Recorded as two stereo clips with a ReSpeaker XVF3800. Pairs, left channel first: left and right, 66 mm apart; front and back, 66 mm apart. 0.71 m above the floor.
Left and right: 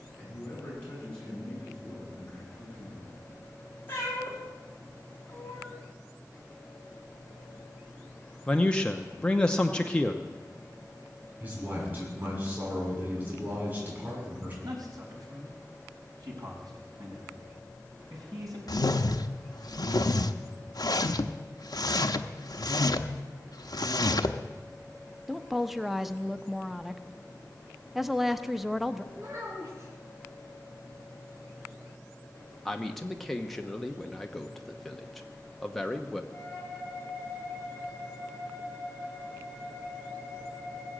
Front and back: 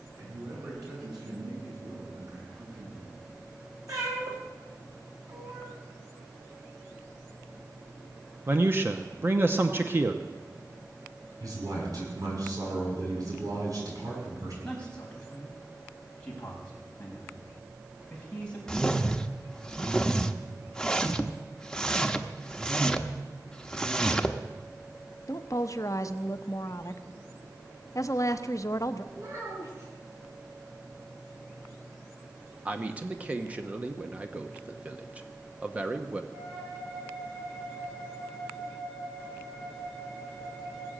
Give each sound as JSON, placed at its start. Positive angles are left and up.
{"t": 0.1, "sound": "a man speaking", "azimuth_deg": 165, "distance_m": 8.5}
{"t": 3.9, "sound": "a cat meowing", "azimuth_deg": 150, "distance_m": 4.5}
{"t": 8.5, "sound": "a man speaking", "azimuth_deg": 155, "distance_m": 0.8}
{"t": 11.4, "sound": "a man speaking", "azimuth_deg": -150, "distance_m": 6.5}
{"t": 14.6, "sound": "a man speaking", "azimuth_deg": -70, "distance_m": 5.0}
{"t": 18.7, "sound": "a whoosh", "azimuth_deg": 80, "distance_m": 0.7}
{"t": 25.3, "sound": "a woman speaking", "azimuth_deg": 0, "distance_m": 0.7}
{"t": 29.1, "sound": "a child speaking", "azimuth_deg": -135, "distance_m": 4.5}
{"t": 32.6, "sound": "a man speaking", "azimuth_deg": 170, "distance_m": 0.9}
{"t": 36.3, "sound": "a flute", "azimuth_deg": 170, "distance_m": 8.5}